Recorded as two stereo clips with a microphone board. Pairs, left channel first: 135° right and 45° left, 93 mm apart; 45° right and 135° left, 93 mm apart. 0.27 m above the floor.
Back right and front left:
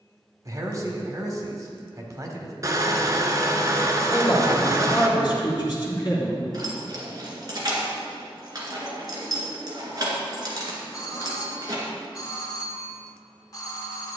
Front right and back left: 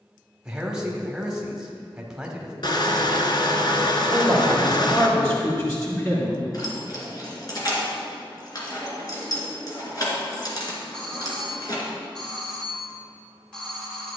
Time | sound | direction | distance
0.5 | a man speaking | 60° left | 1.5 m
2.6 | crushing | 10° right | 1.0 m
4.1 | a man speaking | 100° right | 3.5 m
6.5 | keys jangling | straight ahead | 2.5 m
10.9 | a doorbell | 120° right | 2.5 m